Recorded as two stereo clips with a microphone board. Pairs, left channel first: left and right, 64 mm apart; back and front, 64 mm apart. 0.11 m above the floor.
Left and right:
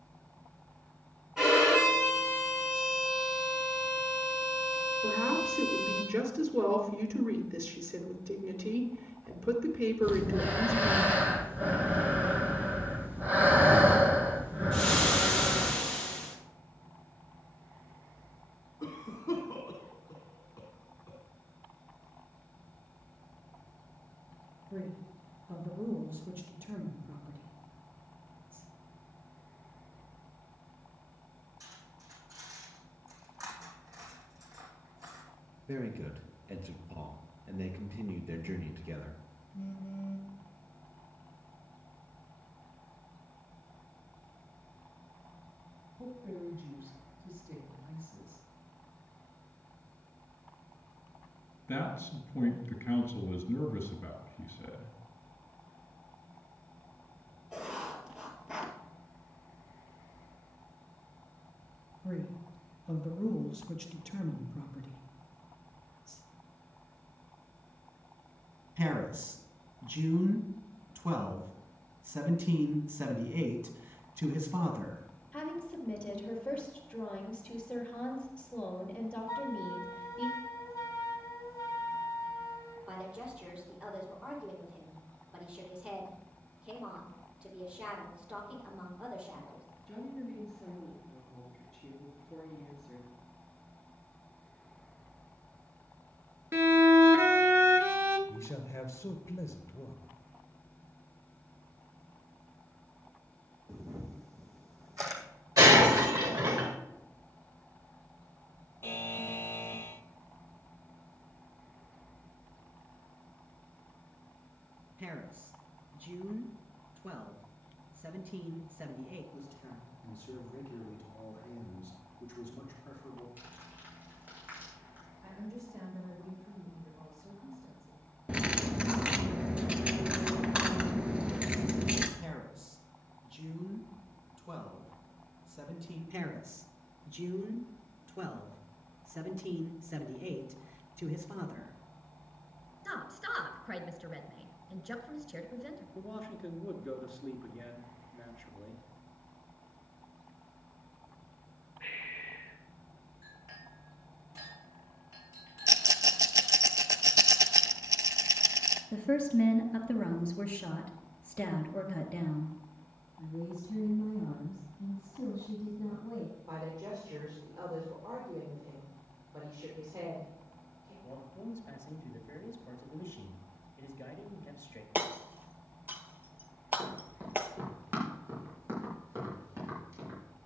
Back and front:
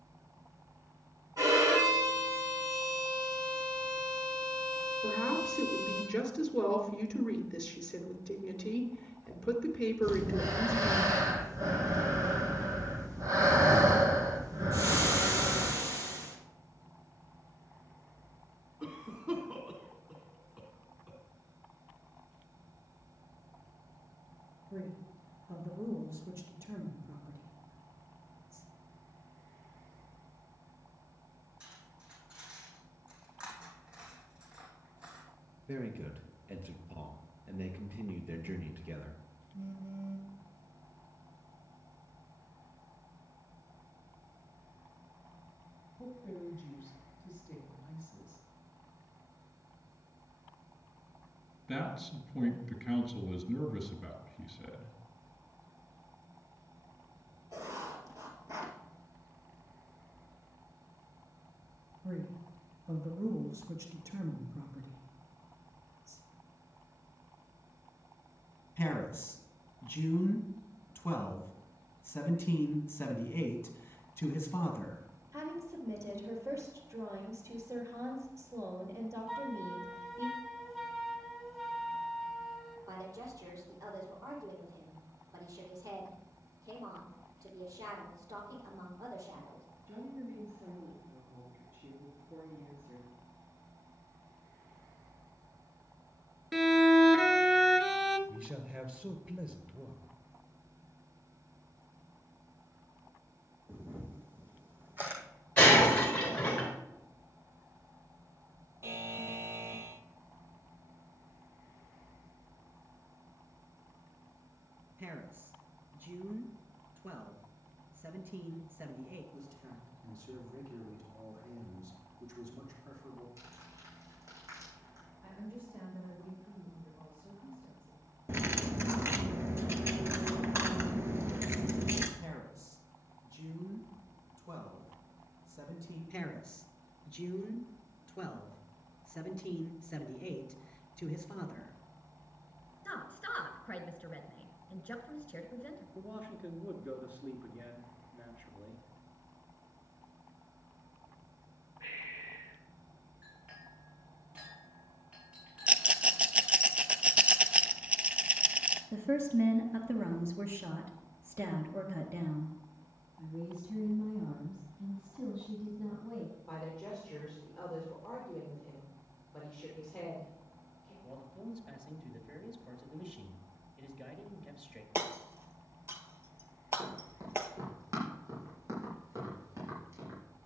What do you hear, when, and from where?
1.4 s a violin: 10° right, 4.5 m
5.0 s a woman speaking: 110° right, 2 m
10.0 s breathing: 30° right, 1.9 m
14.7 s frying: 15° left, 2 m
18.8 s a cough: 65° left, 4 m
24.7 s a man speaking: 40° right, 3.5 m
31.6 s cutlery clinking: 75° right, 3.5 m
35.7 s a man speaking: 50° right, 1.9 m
39.5 s a phone buzzing: 40° left, 1.3 m
46.0 s a woman speaking: 120° right, 3 m
51.7 s a man speaking: 85° left, 1.9 m
57.5 s writing: 15° right, 2 m
62.0 s a man speaking: 15° left, 2.5 m
68.8 s a man speaking: 130° right, 2.5 m
75.3 s a woman speaking: 20° left, 3.5 m
79.3 s a flute: 85° left, 1.5 m
82.9 s a woman speaking: 15° right, 4 m
89.9 s a woman speaking: 10° left, 2 m
96.5 s a violin: 85° right, 0.8 m
98.3 s a man speaking: 70° left, 1.6 m
103.7 s a camera shutter: 55° right, 2 m
105.6 s breaking glass: 110° right, 3.5 m
108.8 s a buzzer: 40° left, 0.7 m
115.0 s a man speaking: 40° right, 1.8 m
119.3 s a man speaking: 30° left, 4 m
123.4 s crumpling: 30° right, 6 m
125.2 s a woman speaking: 55° right, 6 m
128.3 s cutlery clinking: 25° right, 1.0 m
132.2 s a man speaking: 5° right, 3 m
136.1 s a man speaking: 115° right, 1.5 m
142.8 s a woman speaking: 175° right, 1.3 m
145.9 s a man speaking: 5° left, 1.8 m
151.8 s breathing: 20° left, 2.5 m
153.2 s a clink: 70° right, 5.5 m
155.7 s a rattle: 65° right, 0.5 m
158.9 s a woman speaking: 30° left, 1.8 m
163.2 s a woman speaking: 65° left, 3 m
166.5 s a woman speaking: 100° right, 5 m
171.0 s a man speaking: 70° left, 2 m
174.9 s hammering: 40° right, 0.9 m
176.8 s running footsteps: 30° right, 5 m; by 180.2 s 45° right, 6.5 m